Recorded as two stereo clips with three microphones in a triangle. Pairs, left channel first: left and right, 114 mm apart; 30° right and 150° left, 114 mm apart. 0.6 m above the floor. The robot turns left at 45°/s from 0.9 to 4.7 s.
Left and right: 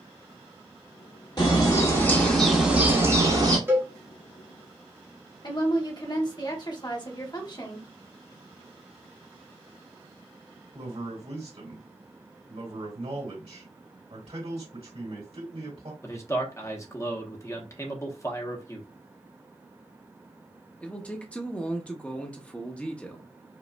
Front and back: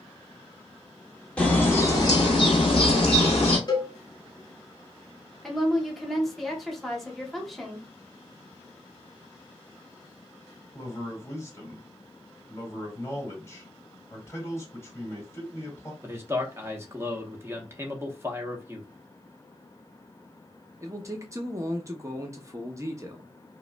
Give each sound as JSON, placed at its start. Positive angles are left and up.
{"t": 1.4, "sound": "a bird", "azimuth_deg": 50, "distance_m": 1.7}
{"t": 3.7, "sound": "a cowbell", "azimuth_deg": -35, "distance_m": 1.2}
{"t": 5.4, "sound": "a woman speaking", "azimuth_deg": 60, "distance_m": 1.1}
{"t": 10.7, "sound": "a man speaking", "azimuth_deg": -95, "distance_m": 2.0}
{"t": 16.0, "sound": "a man speaking", "azimuth_deg": 110, "distance_m": 0.9}
{"t": 20.8, "sound": "a man speaking", "azimuth_deg": 155, "distance_m": 0.7}